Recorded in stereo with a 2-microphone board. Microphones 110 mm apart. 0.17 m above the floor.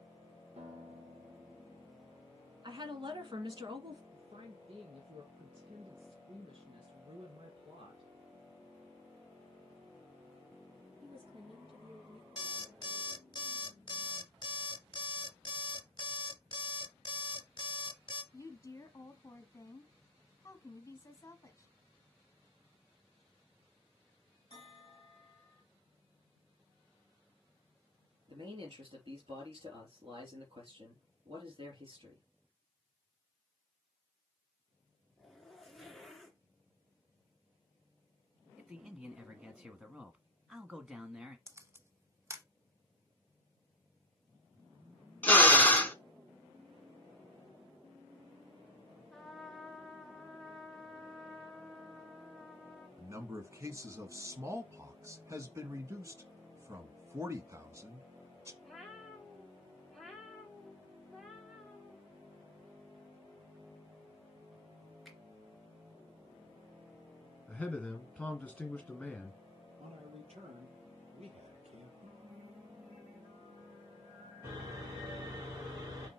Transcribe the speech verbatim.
I had a letter from Mister Ogle. Fine thing if your pretended squeamishness ruined my plot. He was clinging to your weak. You dear old horrid thing. How can you be so selfish? The main interest of these bodies to us lies in the question, what is their history? If the Indian ever gets here with a rope, I'll go down there. The number of cases of smallpox has been reduced from forty thousand to Ahead of them, Tom distinguished a man. On our return, we had camp.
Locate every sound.
0.6 s a guitar: 75° right (ahead or behind), 2.5 m
2.6 s a woman speaking: 45° right (ahead or behind), 1.4 m
4.1 s a woman speaking: 55° right (ahead or behind), 1.9 m
11.0 s a woman speaking: 55° right (ahead or behind), 2.5 m
12.4 s an alarm clock: 45° left (ahead or behind), 1.2 m
18.3 s a woman speaking: 30° left (ahead or behind), 1.4 m
24.5 s a bell: 70° right (ahead or behind), 4 m
28.3 s a man speaking: 50° right (ahead or behind), 3.5 m
35.2 s a zipper: centre (ahead or behind), 2 m
38.6 s a man speaking: 10° right (ahead or behind), 1.2 m
41.5 s a camera shutter: 25° right (ahead or behind), 0.8 m
45.2 s a drill: 15° left (ahead or behind), 1.4 m
49.1 s a trumpet: 5° left (ahead or behind), 1.2 m
53.0 s a man speaking: 25° right (ahead or behind), 1.3 m
58.6 s a cat meowing: centre (ahead or behind), 2.5 m
65.0 s a finger snap: centre (ahead or behind), 2.5 m
67.5 s a man speaking: 15° left (ahead or behind), 1.9 m
69.8 s a man speaking: 75° right (ahead or behind), 3.5 m
72.0 s singing: 75° right (ahead or behind), 4 m
74.4 s sawing: 35° right (ahead or behind), 4 m